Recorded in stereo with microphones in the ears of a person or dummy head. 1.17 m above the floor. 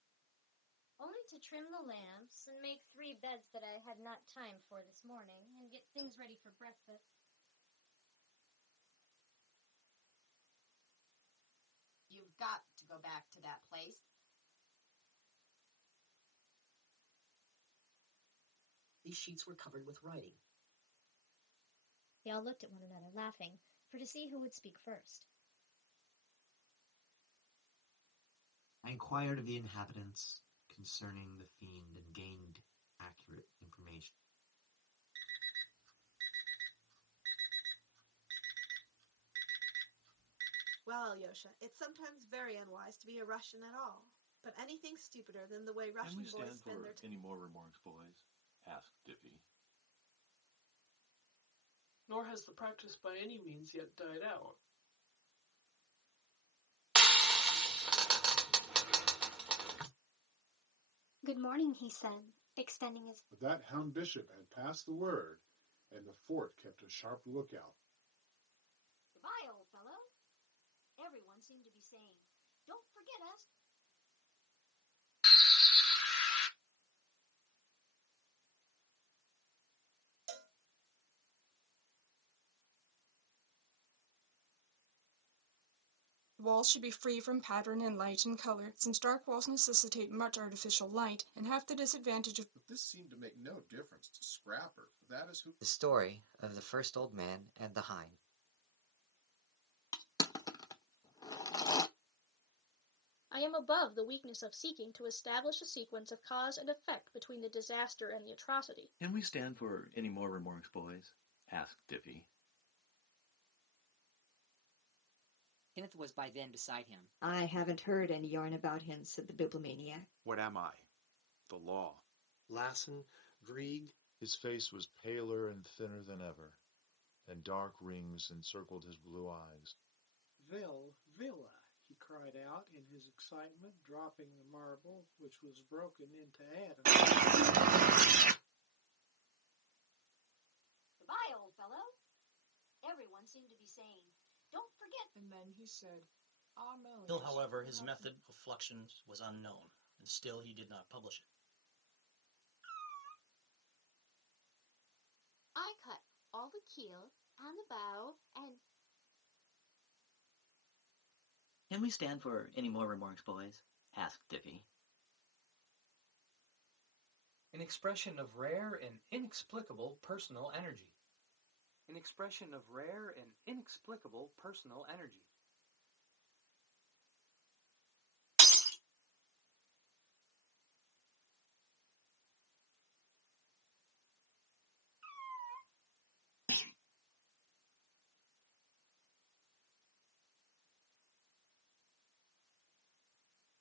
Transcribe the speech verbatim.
Only to trim the lamps and make three beds that I had not time for this morning and get things ready for breakfast. You've got to go back to that place. These sheets were covered with writing. They all looked at one another, laughing, for to see who would speak first. I inquired of the inhabitants concerning the fiend and gained accurate information. Well, Alyosha, it's sometimes very unwise to be a Russian at all, but anything stupider than the way Russian boys spend their time. Can we stand for any more remarks, boys? Asked Dippy. Nor has the practice by any means yet died out. Good morning, he said, extending his... But that hound bishop had passed the word, and the fort kept a sharp lookout. Goodbye, old fellow. Everyone seemed to be saying, don't forget us. The walls should be free from pattern and light and color, since dark walls necessitate much artificial light, and have the disadvantage of... But this seemed to make no difference to Scrapper, for that is who... The story of the first old man and the hind. I am above the weakness of seeking to establish a sequence of cause and effect between the disaster and the atrocity. Can we stand for any more remarks, boys? Asked Dippy. Kenneth was by then beside him. I haven't heard any yarn about him, said the bibliomaniac. What am I? The law. Lassen, Grieg. His face was paler and thinner than ever, and dark rings encircled his blue eyes. Vil, Villa, he cried out in his excitement, dropping the marble, which was broken into atoms. Goodbye, old fellow. Everyone seemed to be saying, don't forget. And then he said, Amen. Still, however, his method of fluxions was unknown, and still he did not publish it. I cut all the keel and the bow and... Can we stand for any more remarks, boys? Asked Dippy. An expression of rare and inexplicable personal energy. An expression of rare and inexplicable personal energy.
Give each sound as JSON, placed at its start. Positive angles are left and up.
{"t": 1.0, "sound": "a woman speaking", "side_deg": 75, "distance_m": 1.7}
{"t": 6.0, "sound": "a squeak", "side_deg": 50, "distance_m": 1.3}
{"t": 12.1, "sound": "a woman speaking", "side_deg": 80, "distance_m": 2.5}
{"t": 19.0, "sound": "a man speaking", "side_deg": -40, "distance_m": 2.0}
{"t": 22.2, "sound": "a woman speaking", "side_deg": 40, "distance_m": 0.8}
{"t": 28.8, "sound": "a man speaking", "side_deg": 80, "distance_m": 2.5}
{"t": 35.1, "sound": "an alarm clock", "side_deg": -75, "distance_m": 1.8}
{"t": 40.9, "sound": "a woman speaking", "side_deg": -65, "distance_m": 1.2}
{"t": 46.0, "sound": "a man speaking", "side_deg": -30, "distance_m": 0.9}
{"t": 52.1, "sound": "a woman speaking", "side_deg": 70, "distance_m": 2.0}
{"t": 57.0, "sound": "frying", "side_deg": -5, "distance_m": 1.0}
{"t": 61.2, "sound": "a woman speaking", "side_deg": 75, "distance_m": 1.4}
{"t": 63.3, "sound": "a man speaking", "side_deg": -40, "distance_m": 1.3}
{"t": 69.2, "sound": "a woman speaking", "side_deg": 75, "distance_m": 1.8}
{"t": 75.2, "sound": "a bird", "side_deg": 75, "distance_m": 1.1}
{"t": 80.3, "sound": "a cowbell", "side_deg": -55, "distance_m": 0.7}
{"t": 86.4, "sound": "a woman speaking", "side_deg": -90, "distance_m": 0.9}
{"t": 92.5, "sound": "a man speaking", "side_deg": -75, "distance_m": 2.0}
{"t": 95.6, "sound": "a man speaking", "side_deg": -85, "distance_m": 0.9}
{"t": 99.9, "sound": "crushing", "side_deg": 15, "distance_m": 0.5}
{"t": 103.3, "sound": "a woman speaking", "side_deg": 20, "distance_m": 0.7}
{"t": 109.0, "sound": "a man speaking", "side_deg": 40, "distance_m": 0.8}
{"t": 115.8, "sound": "a man speaking", "side_deg": -40, "distance_m": 0.8}
{"t": 117.2, "sound": "a woman speaking", "side_deg": 55, "distance_m": 0.8}
{"t": 120.2, "sound": "a man speaking", "side_deg": -75, "distance_m": 0.5}
{"t": 122.5, "sound": "a man speaking", "side_deg": 50, "distance_m": 0.9}
{"t": 124.2, "sound": "a man speaking", "side_deg": 20, "distance_m": 0.6}
{"t": 130.4, "sound": "a man speaking", "side_deg": 60, "distance_m": 1.1}
{"t": 136.8, "sound": "a whoosh", "side_deg": -45, "distance_m": 0.7}
{"t": 141.0, "sound": "a woman speaking", "side_deg": 75, "distance_m": 2.0}
{"t": 145.2, "sound": "a woman speaking", "side_deg": -40, "distance_m": 2.0}
{"t": 147.1, "sound": "a man speaking", "side_deg": -65, "distance_m": 1.1}
{"t": 152.6, "sound": "a cat meowing", "side_deg": -70, "distance_m": 1.9}
{"t": 155.6, "sound": "a woman speaking", "side_deg": 15, "distance_m": 0.6}
{"t": 161.7, "sound": "a man speaking", "side_deg": 65, "distance_m": 0.9}
{"t": 167.5, "sound": "a man speaking", "side_deg": -35, "distance_m": 1.6}
{"t": 171.9, "sound": "a man speaking", "side_deg": -15, "distance_m": 1.0}
{"t": 178.4, "sound": "breaking glass", "side_deg": -35, "distance_m": 2.0}
{"t": 185.0, "sound": "a cat meowing", "side_deg": -5, "distance_m": 0.8}
{"t": 186.5, "sound": "a clunk", "side_deg": 10, "distance_m": 0.7}